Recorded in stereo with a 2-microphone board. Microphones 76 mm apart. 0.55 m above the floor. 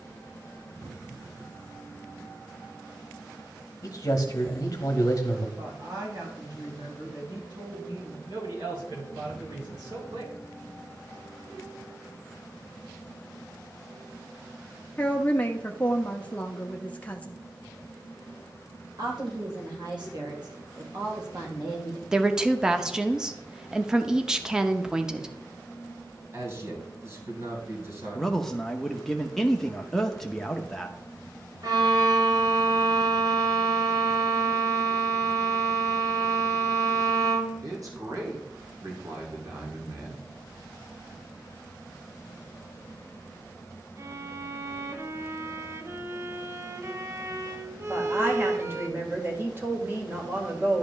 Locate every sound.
3.8 s a man speaking: 40° left (ahead or behind), 1.0 m
5.6 s a woman speaking: 70° right (ahead or behind), 4.5 m
8.3 s a man speaking: 75° right (ahead or behind), 4.5 m
15.0 s a woman speaking: 20° left (ahead or behind), 0.6 m
19.0 s a woman speaking: 65° right (ahead or behind), 2.5 m
22.1 s a woman speaking: 10° right (ahead or behind), 0.6 m
26.3 s a man speaking: 35° right (ahead or behind), 3 m
28.1 s a man speaking: 5° left (ahead or behind), 0.6 m
31.6 s a violin: 50° right (ahead or behind), 1.5 m
37.6 s a man speaking: 50° right (ahead or behind), 1.4 m
44.0 s a violin: 35° right (ahead or behind), 0.8 m
47.9 s a woman speaking: 30° right (ahead or behind), 1.8 m